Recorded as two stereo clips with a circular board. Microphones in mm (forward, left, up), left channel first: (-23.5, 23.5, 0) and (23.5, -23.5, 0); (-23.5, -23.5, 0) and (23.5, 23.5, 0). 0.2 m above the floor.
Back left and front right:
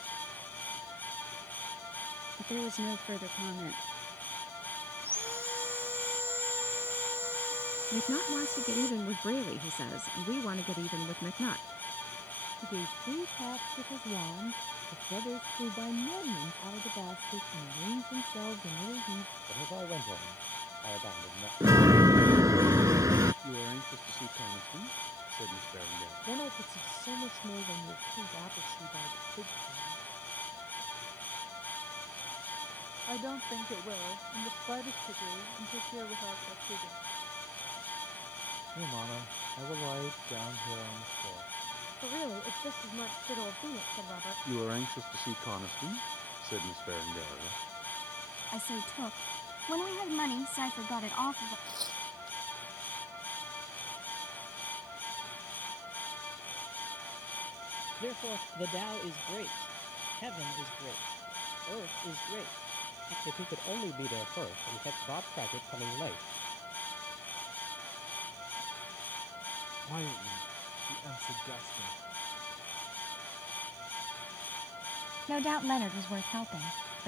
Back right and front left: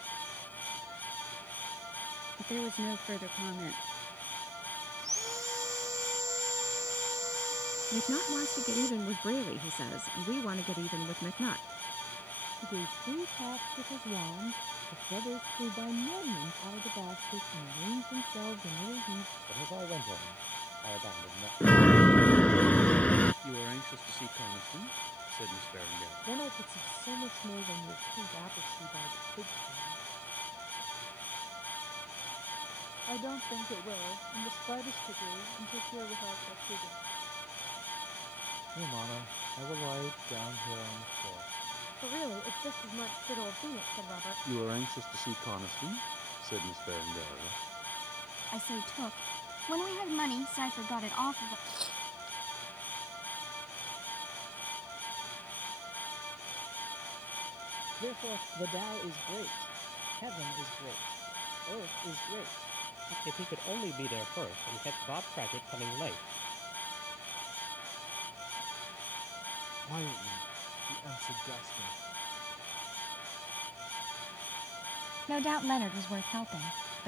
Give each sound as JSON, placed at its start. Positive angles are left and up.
{"t": 2.4, "sound": "a woman speaking", "azimuth_deg": -15}
{"t": 5.0, "sound": "sawing", "azimuth_deg": 10}
{"t": 7.9, "sound": "a woman speaking", "azimuth_deg": 180}
{"t": 12.6, "sound": "a woman speaking", "azimuth_deg": 75}
{"t": 19.5, "sound": "a man speaking", "azimuth_deg": 65}
{"t": 21.6, "sound": "a chime", "azimuth_deg": -70}
{"t": 23.4, "sound": "a man speaking", "azimuth_deg": -40}
{"t": 26.3, "sound": "a woman speaking", "azimuth_deg": 175}
{"t": 33.1, "sound": "a woman speaking", "azimuth_deg": -115}
{"t": 38.8, "sound": "a man speaking", "azimuth_deg": 5}
{"t": 42.0, "sound": "a woman speaking", "azimuth_deg": 175}
{"t": 44.5, "sound": "a man speaking", "azimuth_deg": 25}
{"t": 48.5, "sound": "a woman speaking", "azimuth_deg": 165}
{"t": 51.7, "sound": "tearing paper", "azimuth_deg": -30}
{"t": 58.0, "sound": "a man speaking", "azimuth_deg": 55}
{"t": 63.2, "sound": "a man speaking", "azimuth_deg": 165}
{"t": 69.8, "sound": "a man speaking", "azimuth_deg": -170}
{"t": 75.3, "sound": "a woman speaking", "azimuth_deg": -5}